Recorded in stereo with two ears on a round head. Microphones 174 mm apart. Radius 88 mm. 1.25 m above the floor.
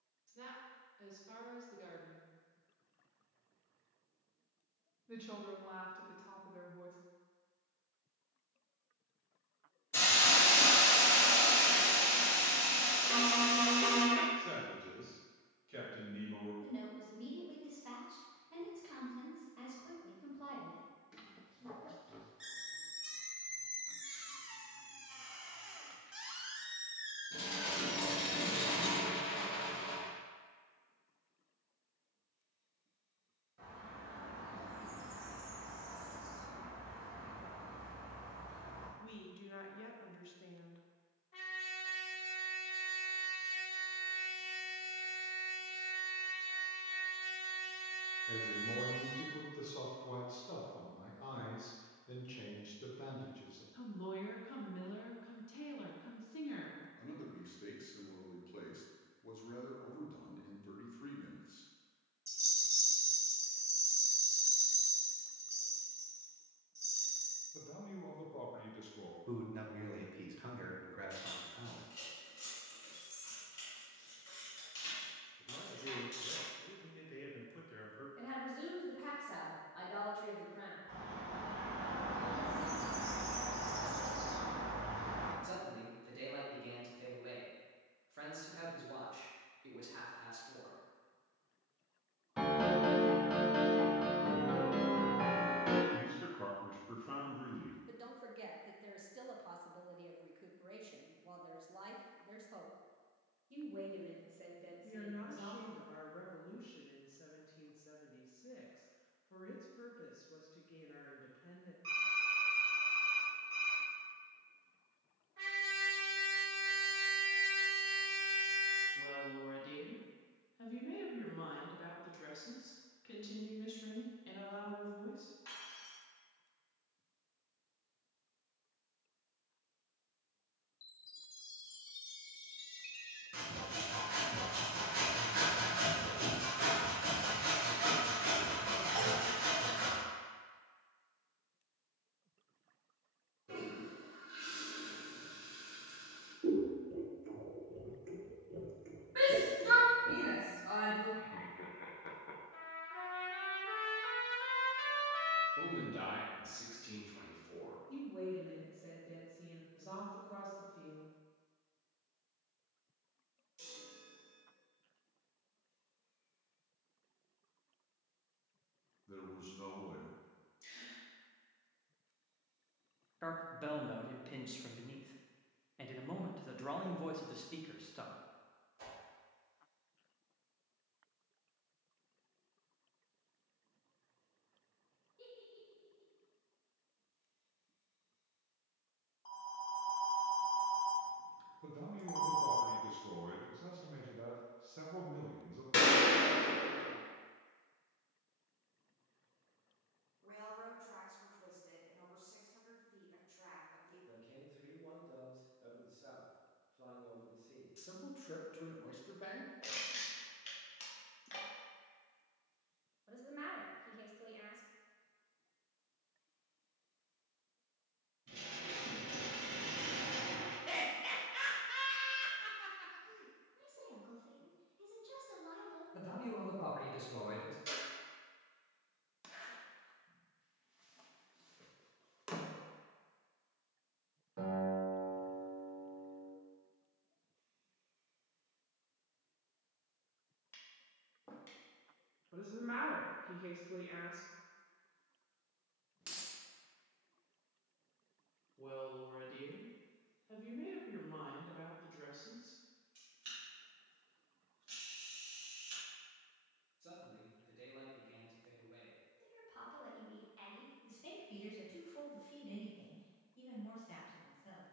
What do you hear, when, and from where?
0.3 s a woman speaking: 40° right (ahead or behind), 1.1 m
5.1 s a woman speaking: 10° right (ahead or behind), 0.7 m
9.9 s a hiss: 10° left (ahead or behind), 0.6 m
13.0 s a violin: 5° right (ahead or behind), 0.6 m
14.4 s a man speaking: 50° right (ahead or behind), 1.8 m
16.6 s a woman speaking: 10° right (ahead or behind), 1.6 m
21.1 s a squeak: 5° right (ahead or behind), 0.5 m
27.3 s dishes clattering: 25° left (ahead or behind), 0.8 m
33.6 s a bird: 50° right (ahead or behind), 1.3 m
39.0 s a woman speaking: 65° left (ahead or behind), 0.5 m
41.3 s a trumpet: 35° left (ahead or behind), 0.8 m
48.3 s a man speaking: 40° left (ahead or behind), 0.8 m
53.7 s a woman speaking: 75° left (ahead or behind), 0.5 m
57.0 s a man speaking: 45° left (ahead or behind), 0.7 m
62.3 s a rattle: 15° right (ahead or behind), 0.7 m
67.5 s a man speaking: 35° left (ahead or behind), 0.5 m
69.3 s a man speaking: 45° right (ahead or behind), 0.7 m
71.1 s keys jangling: 20° left (ahead or behind), 1.8 m
75.4 s a man speaking: 65° left (ahead or behind), 0.9 m
78.2 s a woman speaking: 5° left (ahead or behind), 0.9 m
80.9 s a bird: 55° right (ahead or behind), 1.2 m
85.4 s a man speaking: 70° right (ahead or behind), 1.4 m
92.4 s a piano: 5° right (ahead or behind), 0.5 m
95.9 s a man speaking: 5° left (ahead or behind), 0.6 m
97.9 s a woman speaking: 25° right (ahead or behind), 0.6 m
103.5 s a woman speaking: 40° right (ahead or behind), 1.0 m
104.8 s a woman speaking: 50° left (ahead or behind), 0.5 m
111.8 s typing on a keyboard: 70° right (ahead or behind), 1.6 m
115.4 s a trumpet: 50° right (ahead or behind), 1.5 m
119.0 s a woman speaking: 65° left (ahead or behind), 0.9 m
125.5 s cutlery clinking: 15° left (ahead or behind), 1.1 m
130.8 s a chime: 45° left (ahead or behind), 0.6 m
133.3 s sawing: 50° right (ahead or behind), 0.9 m
138.9 s a clunk: 40° right (ahead or behind), 1.4 m
143.5 s a toilet flushing: 50° right (ahead or behind), 1.0 m
146.4 s scissors: 55° right (ahead or behind), 0.5 m
149.2 s a shout: 85° right, 1.6 m
151.2 s laughter: 55° left (ahead or behind), 0.5 m
152.5 s a trumpet: 70° left (ahead or behind), 0.9 m
155.6 s a man speaking: 30° right (ahead or behind), 1.4 m
157.9 s a woman speaking: 10° left (ahead or behind), 1.1 m
163.6 s a chime: 40° right (ahead or behind), 1.1 m
169.1 s a man speaking: 15° left (ahead or behind), 0.5 m
170.6 s a gasp: 45° left (ahead or behind), 1.2 m
173.2 s a man speaking: 5° left (ahead or behind), 0.6 m
178.8 s a whoosh: 55° right (ahead or behind), 1.0 m
185.2 s a giggle: 25° left (ahead or behind), 1.7 m
189.2 s a phone ringing: 25° left (ahead or behind), 0.5 m
191.6 s a man speaking: 60° right (ahead or behind), 0.5 m
195.7 s a gunshot: 65° left (ahead or behind), 0.8 m
200.2 s a woman speaking: 60° right (ahead or behind), 1.0 m
204.1 s a man speaking: 40° right (ahead or behind), 1.3 m
207.8 s a man speaking: 30° left (ahead or behind), 0.6 m
209.6 s crushing: 35° left (ahead or behind), 0.7 m
213.1 s a woman speaking: 20° right (ahead or behind), 0.9 m
218.3 s dishes clattering: 60° right (ahead or behind), 1.8 m
220.7 s laughter: 5° right (ahead or behind), 0.8 m
223.6 s a woman speaking: 65° right (ahead or behind), 1.8 m
225.9 s a man speaking: 55° left (ahead or behind), 0.7 m
227.7 s a clap: 65° right (ahead or behind), 1.9 m
229.2 s a zipper: 5° right (ahead or behind), 0.5 m
234.4 s a guitar: 85° right, 1.8 m
240.5 s tapping: 10° left (ahead or behind), 0.6 m
242.3 s a woman speaking: 75° right (ahead or behind), 0.7 m
246.0 s a dropped coin: 5° right (ahead or behind), 0.6 m
248.6 s a woman speaking: 10° left (ahead or behind), 1.6 m
252.9 s a camera shutter: 70° right (ahead or behind), 1.8 m
256.8 s a man speaking: 45° right (ahead or behind), 1.7 m
259.2 s a woman speaking: 20° right (ahead or behind), 1.4 m
260.9 s a woman speaking: 35° left (ahead or behind), 1.2 m